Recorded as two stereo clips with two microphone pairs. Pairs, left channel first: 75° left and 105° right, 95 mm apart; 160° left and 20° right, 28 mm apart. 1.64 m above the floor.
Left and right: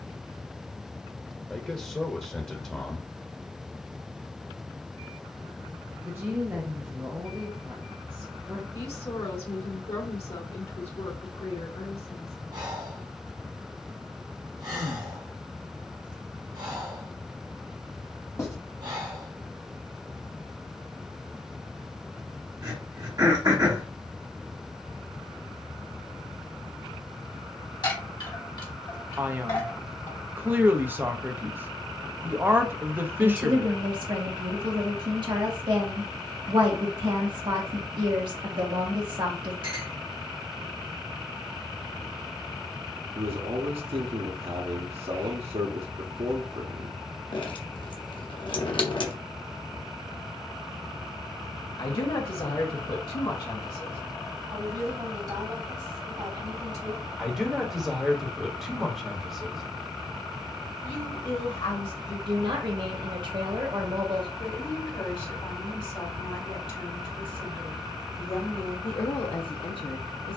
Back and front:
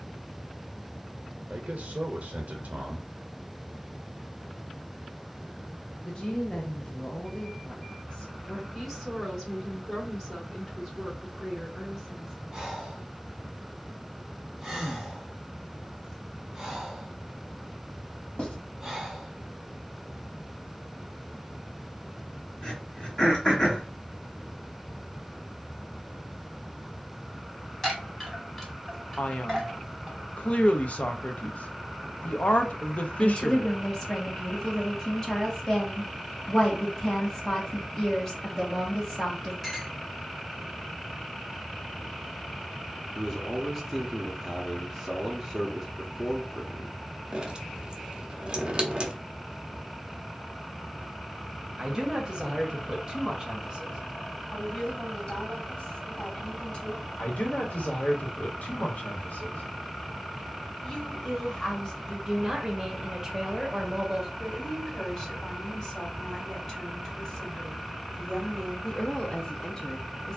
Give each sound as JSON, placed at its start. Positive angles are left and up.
{"t": 1.5, "sound": "a man speaking", "azimuth_deg": -5, "distance_m": 0.6}
{"t": 6.0, "sound": "a woman speaking", "azimuth_deg": -155, "distance_m": 0.7}
{"t": 8.7, "sound": "a woman speaking", "azimuth_deg": 75, "distance_m": 1.9}
{"t": 12.5, "sound": "breathing", "azimuth_deg": -85, "distance_m": 1.5}
{"t": 18.4, "sound": "writing", "azimuth_deg": 120, "distance_m": 1.7}
{"t": 22.6, "sound": "throat clearing", "azimuth_deg": -135, "distance_m": 1.7}
{"t": 27.8, "sound": "a chime", "azimuth_deg": 80, "distance_m": 2.5}
{"t": 29.2, "sound": "a man speaking", "azimuth_deg": -170, "distance_m": 0.6}
{"t": 33.2, "sound": "a woman speaking", "azimuth_deg": -130, "distance_m": 1.4}
{"t": 39.6, "sound": "a clink", "azimuth_deg": -105, "distance_m": 1.5}
{"t": 43.1, "sound": "a man speaking", "azimuth_deg": -105, "distance_m": 0.8}
{"t": 47.3, "sound": "dripping", "azimuth_deg": 40, "distance_m": 0.7}
{"t": 51.8, "sound": "a man speaking", "azimuth_deg": 50, "distance_m": 1.7}
{"t": 54.5, "sound": "a woman speaking", "azimuth_deg": -145, "distance_m": 2.0}
{"t": 57.2, "sound": "a man speaking", "azimuth_deg": 170, "distance_m": 1.1}
{"t": 60.8, "sound": "a woman speaking", "azimuth_deg": 95, "distance_m": 2.5}
{"t": 62.3, "sound": "a woman speaking", "azimuth_deg": -85, "distance_m": 0.9}
{"t": 64.4, "sound": "a woman speaking", "azimuth_deg": 90, "distance_m": 2.0}
{"t": 68.8, "sound": "a woman speaking", "azimuth_deg": 100, "distance_m": 0.6}